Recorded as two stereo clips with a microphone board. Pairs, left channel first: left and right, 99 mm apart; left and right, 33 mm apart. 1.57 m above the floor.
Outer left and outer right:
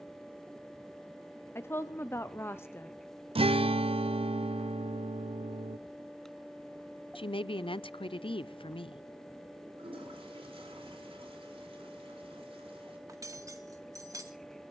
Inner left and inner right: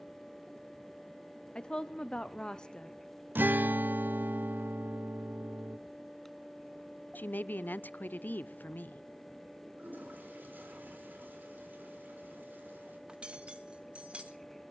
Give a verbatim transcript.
I told him about Rasta. She may be an antiquated Eve for me.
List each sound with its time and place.
1.6 s a woman speaking: 25° left (ahead or behind), 0.5 m
3.4 s a guitar: 90° right, 0.6 m
7.2 s a woman speaking: 70° left (ahead or behind), 0.5 m
9.8 s a toilet flushing: 85° right, 5 m
13.1 s cutlery clinking: 35° right (ahead or behind), 1.8 m